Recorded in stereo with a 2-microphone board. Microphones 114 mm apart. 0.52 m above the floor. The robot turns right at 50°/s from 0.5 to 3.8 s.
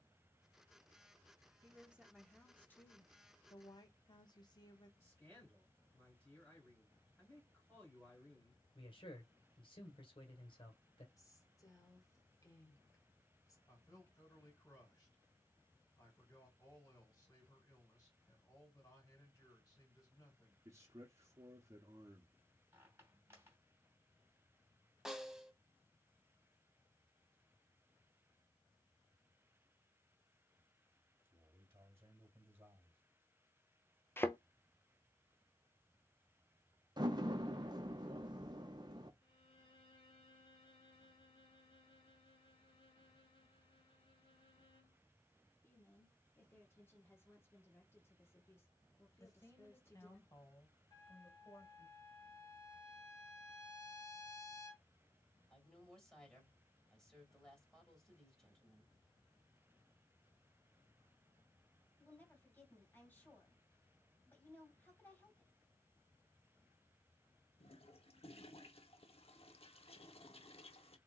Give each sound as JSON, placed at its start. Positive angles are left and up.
{"t": 1.6, "sound": "a woman speaking", "azimuth_deg": -30, "distance_m": 1.2}
{"t": 5.0, "sound": "a man speaking", "side_deg": 20, "distance_m": 2.5}
{"t": 8.8, "sound": "a man speaking", "side_deg": 50, "distance_m": 1.6}
{"t": 11.2, "sound": "a woman speaking", "side_deg": 30, "distance_m": 1.8}
{"t": 13.7, "sound": "a man speaking", "side_deg": 25, "distance_m": 2.5}
{"t": 20.6, "sound": "a man speaking", "side_deg": -30, "distance_m": 0.9}
{"t": 22.7, "sound": "a squeak", "side_deg": -20, "distance_m": 2.0}
{"t": 25.1, "sound": "a snare drum", "side_deg": -5, "distance_m": 0.8}
{"t": 31.2, "sound": "a man speaking", "side_deg": -25, "distance_m": 2.5}
{"t": 34.2, "sound": "a thud", "side_deg": 20, "distance_m": 0.5}
{"t": 37.0, "sound": "a door slam", "side_deg": -40, "distance_m": 0.7}
{"t": 39.2, "sound": "a violin", "side_deg": 50, "distance_m": 1.0}
{"t": 45.6, "sound": "a woman speaking", "side_deg": 20, "distance_m": 1.2}
{"t": 49.2, "sound": "a woman speaking", "side_deg": 30, "distance_m": 2.0}
{"t": 50.9, "sound": "a trumpet", "side_deg": 30, "distance_m": 1.8}
{"t": 55.5, "sound": "a woman speaking", "side_deg": 5, "distance_m": 2.5}
{"t": 62.0, "sound": "a woman speaking", "side_deg": 15, "distance_m": 2.5}
{"t": 67.6, "sound": "a toilet flushing", "side_deg": 55, "distance_m": 0.7}